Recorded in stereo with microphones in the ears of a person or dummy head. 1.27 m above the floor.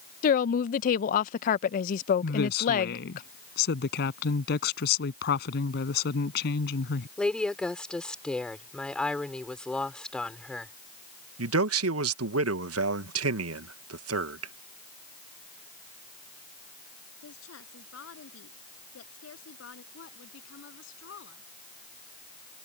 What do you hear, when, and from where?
0.2 s a woman speaking: 50° left (ahead or behind)
2.2 s a woman speaking: 60° left (ahead or behind)
7.2 s a woman speaking: centre (ahead or behind)
11.4 s a man speaking: 70° right (ahead or behind)
17.2 s a woman speaking: 85° left
19.9 s a woman speaking: 75° left (ahead or behind)